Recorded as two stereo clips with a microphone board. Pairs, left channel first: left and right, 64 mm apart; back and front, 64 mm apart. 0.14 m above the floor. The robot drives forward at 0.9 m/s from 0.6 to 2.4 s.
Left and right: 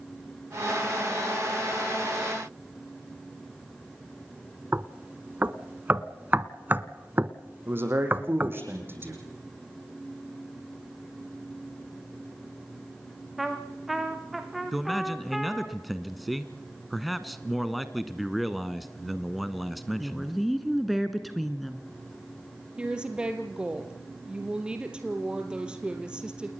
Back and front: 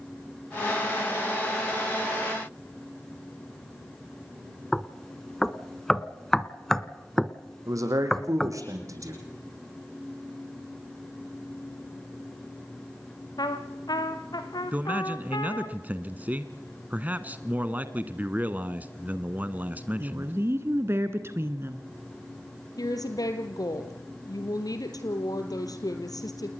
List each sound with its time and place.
4.7 s knocking: 100° right, 1.0 m
7.7 s a man speaking: 35° right, 6 m
13.4 s a trumpet: 175° right, 3.5 m
14.7 s a man speaking: straight ahead, 1.1 m
20.0 s a woman speaking: straight ahead, 1.5 m
22.8 s a woman speaking: 165° right, 3 m